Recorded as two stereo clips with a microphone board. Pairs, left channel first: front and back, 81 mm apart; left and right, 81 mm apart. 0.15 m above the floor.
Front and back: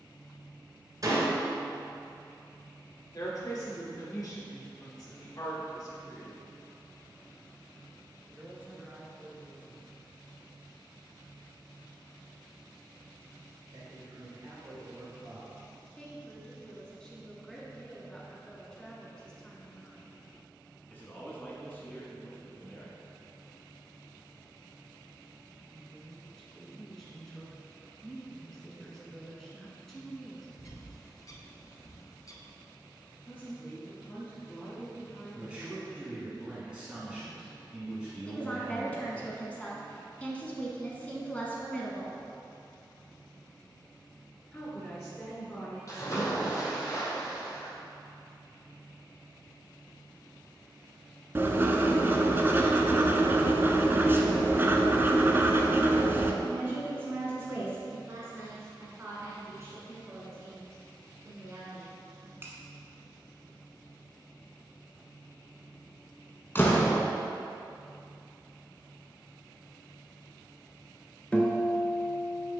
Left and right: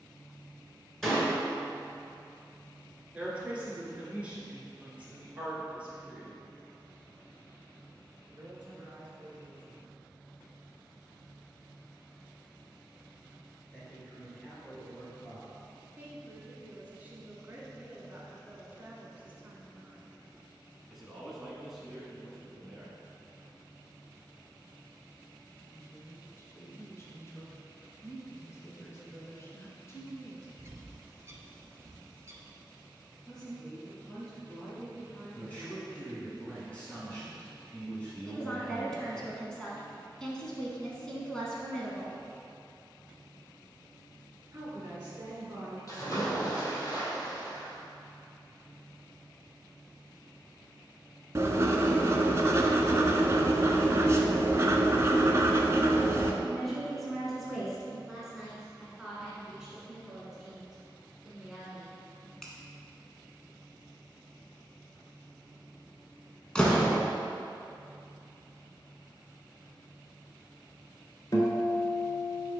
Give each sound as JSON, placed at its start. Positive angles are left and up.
{"t": 1.0, "sound": "a door slam", "azimuth_deg": 175, "distance_m": 1.7}
{"t": 3.1, "sound": "a woman speaking", "azimuth_deg": -20, "distance_m": 2.0}
{"t": 8.3, "sound": "a man speaking", "azimuth_deg": -120, "distance_m": 1.2}
{"t": 13.7, "sound": "a man speaking", "azimuth_deg": 165, "distance_m": 2.0}
{"t": 16.0, "sound": "a woman speaking", "azimuth_deg": -60, "distance_m": 1.1}
{"t": 20.9, "sound": "a man speaking", "azimuth_deg": -5, "distance_m": 1.0}
{"t": 25.7, "sound": "a woman speaking", "azimuth_deg": 85, "distance_m": 1.4}
{"t": 30.6, "sound": "a bird", "azimuth_deg": -40, "distance_m": 0.6}
{"t": 33.3, "sound": "a woman speaking", "azimuth_deg": 25, "distance_m": 1.7}
{"t": 35.4, "sound": "a man speaking", "azimuth_deg": 125, "distance_m": 1.8}
{"t": 38.3, "sound": "a woman speaking", "azimuth_deg": 30, "distance_m": 1.1}
{"t": 44.5, "sound": "a woman speaking", "azimuth_deg": -55, "distance_m": 1.3}
{"t": 45.9, "sound": "a splash", "azimuth_deg": 45, "distance_m": 2.0}
{"t": 51.4, "sound": "writing", "azimuth_deg": -130, "distance_m": 0.6}
{"t": 56.4, "sound": "a woman speaking", "azimuth_deg": 180, "distance_m": 1.5}
{"t": 58.1, "sound": "a woman speaking", "azimuth_deg": -170, "distance_m": 1.4}
{"t": 62.4, "sound": "a finger snap", "azimuth_deg": 165, "distance_m": 1.2}
{"t": 66.5, "sound": "a door slam", "azimuth_deg": 20, "distance_m": 1.0}
{"t": 71.3, "sound": "a guitar", "azimuth_deg": 70, "distance_m": 1.0}